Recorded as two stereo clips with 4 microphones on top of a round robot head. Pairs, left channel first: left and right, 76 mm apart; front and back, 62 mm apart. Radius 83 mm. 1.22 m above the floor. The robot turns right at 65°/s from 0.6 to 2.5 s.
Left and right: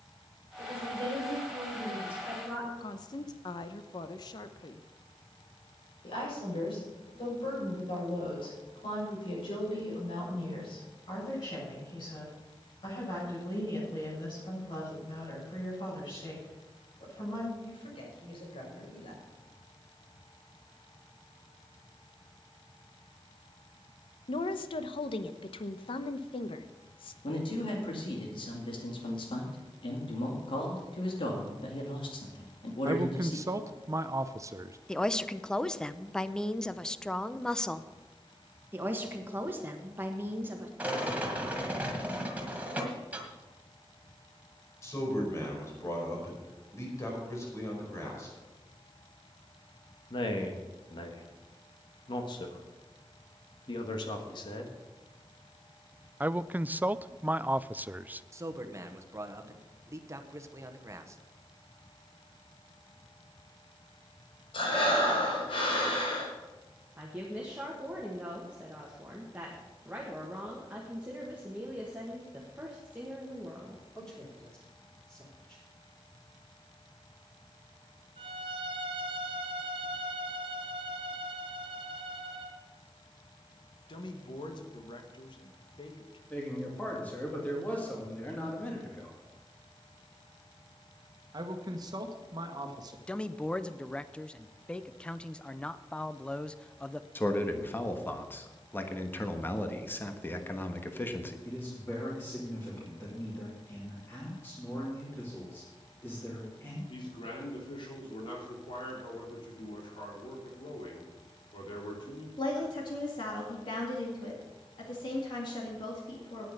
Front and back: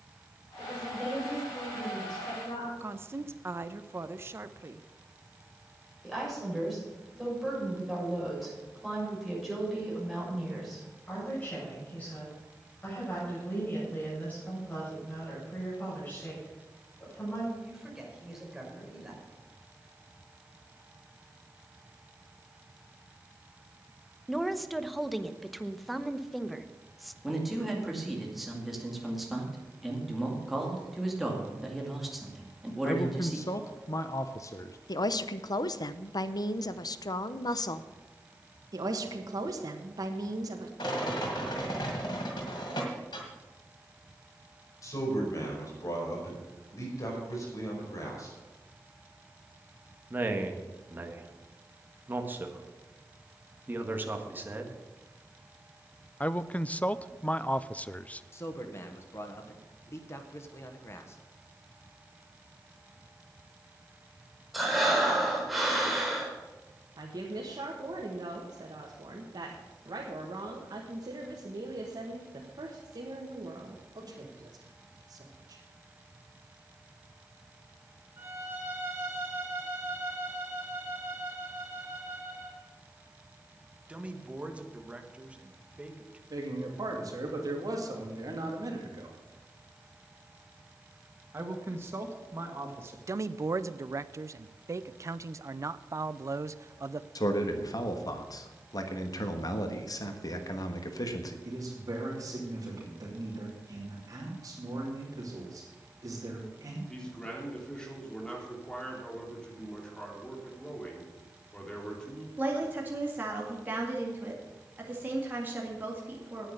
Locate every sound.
0.6 s a woman speaking: 115° right, 4 m; by 2.7 s 5° left, 4 m
2.8 s a woman speaking: 130° left, 0.8 m
6.0 s a woman speaking: 90° left, 6.5 m
11.1 s a woman speaking: 65° left, 7 m
17.6 s a man speaking: 100° left, 4.5 m
24.3 s a woman speaking: 90° left, 0.9 m
27.2 s a man speaking: 95° left, 2.5 m
32.9 s a man speaking: 40° right, 0.6 m
34.9 s a woman speaking: 10° left, 0.7 m
38.7 s a woman speaking: 155° right, 1.5 m
40.8 s a rattle: 20° right, 2 m
44.8 s a man speaking: 35° left, 5 m
50.1 s a man speaking: 120° left, 1.5 m
56.2 s a man speaking: 45° right, 0.5 m
58.3 s a man speaking: 40° right, 1.2 m
64.5 s breathing: 90° left, 3.5 m
67.0 s a woman speaking: 165° right, 1.6 m
74.0 s a man speaking: 170° left, 3 m
78.2 s a violin: 115° right, 1.4 m
83.9 s a man speaking: 110° left, 1.6 m
86.3 s a man speaking: 165° left, 2.5 m
91.3 s a man speaking: 125° right, 1.4 m
93.1 s a man speaking: 165° left, 0.6 m
97.2 s a man speaking: 25° left, 1.4 m
101.5 s a man speaking: 150° left, 3 m
106.9 s a man speaking: 80° left, 3.5 m
112.4 s a woman speaking: 120° left, 2 m